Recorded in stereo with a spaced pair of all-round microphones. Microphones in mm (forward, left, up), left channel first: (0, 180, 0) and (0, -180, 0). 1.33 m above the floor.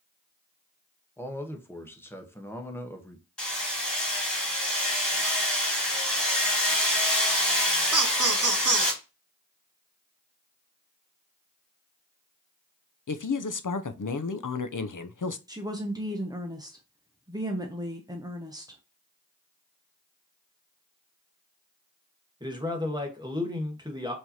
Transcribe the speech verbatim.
All other forces have phenomena of re- If he has a spark of manly honor in him, he'll... She was indeed in earnest, vehemently in earnest. It is rather like alluding to the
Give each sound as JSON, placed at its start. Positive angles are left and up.
{"t": 1.2, "sound": "a man speaking", "side_deg": 5, "distance_m": 0.9}
{"t": 3.4, "sound": "hammering", "side_deg": 5, "distance_m": 2.0}
{"t": 7.9, "sound": "laughter", "side_deg": -65, "distance_m": 0.6}
{"t": 13.1, "sound": "a woman speaking", "side_deg": 65, "distance_m": 0.5}
{"t": 15.5, "sound": "a woman speaking", "side_deg": -10, "distance_m": 0.6}
{"t": 22.4, "sound": "a man speaking", "side_deg": -15, "distance_m": 1.1}